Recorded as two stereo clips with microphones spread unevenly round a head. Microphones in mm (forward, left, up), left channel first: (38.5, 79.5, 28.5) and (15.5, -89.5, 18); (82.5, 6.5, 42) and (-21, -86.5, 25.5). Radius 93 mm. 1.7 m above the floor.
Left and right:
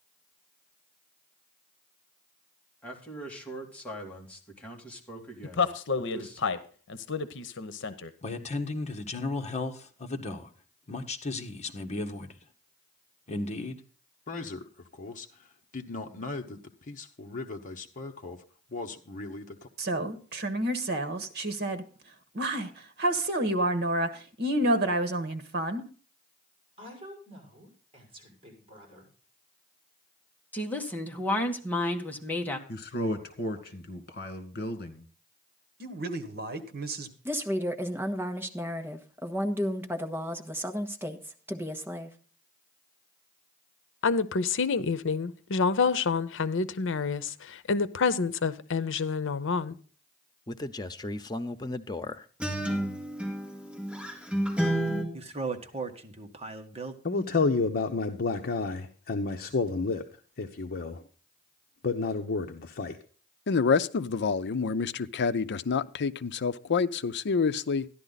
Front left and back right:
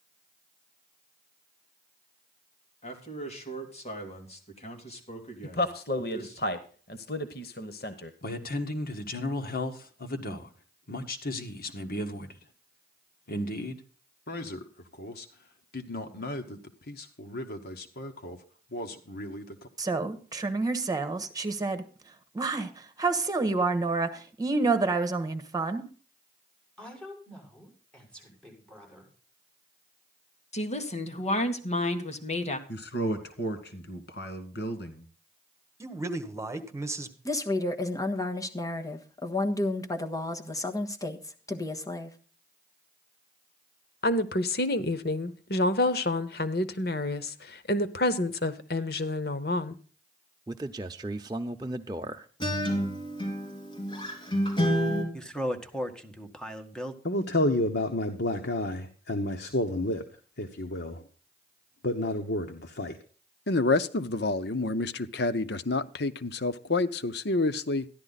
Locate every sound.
2.8 s a man speaking: straight ahead, 3 m
5.4 s a man speaking: 75° left, 0.9 m
8.2 s a man speaking: 30° left, 1.6 m
14.3 s a man speaking: 35° left, 1.2 m
19.8 s a woman speaking: 70° right, 1.6 m
26.8 s a woman speaking: 40° right, 6 m
30.5 s a woman speaking: straight ahead, 1.8 m
32.7 s a man speaking: 50° left, 2 m
35.8 s a man speaking: 70° right, 1.8 m
37.2 s a woman speaking: 20° right, 1.5 m
44.0 s a woman speaking: 70° left, 0.8 m
50.5 s a man speaking: 150° left, 0.6 m
52.4 s a guitar: 15° right, 4 m
55.1 s a man speaking: 45° right, 1.7 m
57.0 s a man speaking: 50° left, 0.9 m
63.5 s a man speaking: 60° left, 0.6 m